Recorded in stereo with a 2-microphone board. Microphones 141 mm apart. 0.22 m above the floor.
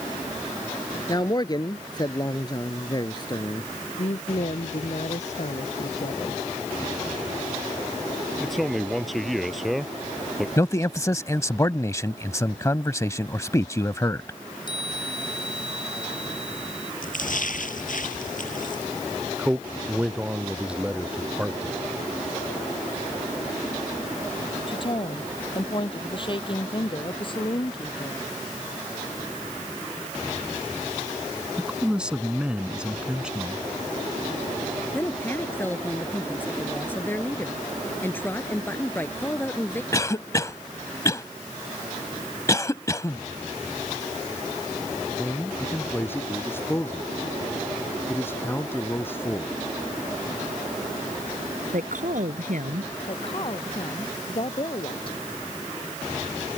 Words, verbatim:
Now, Morgan, said Long John very sternly, these men do not astonish each other. It's only once a year, sir. But note the emphasis and subordination in some conversation or speech you have heard. Cope went on with his letter to Parker. She turned and pointed with a shaking finger at the saloon keeper. The coolness of men is intentional. Then a panic fell upon the peasants at the loss of their leader, and Trot and Button-Bright called out in victory. Then you can place it at your disposal. It is Count de Rochefort. That called him, that called him, the Brilliant.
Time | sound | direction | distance
1.1 | a man speaking | 30° left (ahead or behind) | ?
4.0 | a woman speaking | 55° left (ahead or behind) | ?
8.4 | a man speaking | centre (ahead or behind) | ?
10.6 | a man speaking | 20° left (ahead or behind) | ?
14.7 | a chime | 30° left (ahead or behind) | ?
17.0 | a splash | 70° left (ahead or behind) | ?
19.4 | a man speaking | 10° right (ahead or behind) | ?
24.7 | a woman speaking | 35° left (ahead or behind) | ?
31.6 | a man speaking | 5° right (ahead or behind) | ?
34.9 | a woman speaking | 15° left (ahead or behind) | ?
39.9 | a cough | 25° left (ahead or behind) | ?
45.2 | a man speaking | 15° left (ahead or behind) | ?
51.7 | a woman speaking | 65° right (ahead or behind) | ?
53.1 | a woman speaking | 40° left (ahead or behind) | ?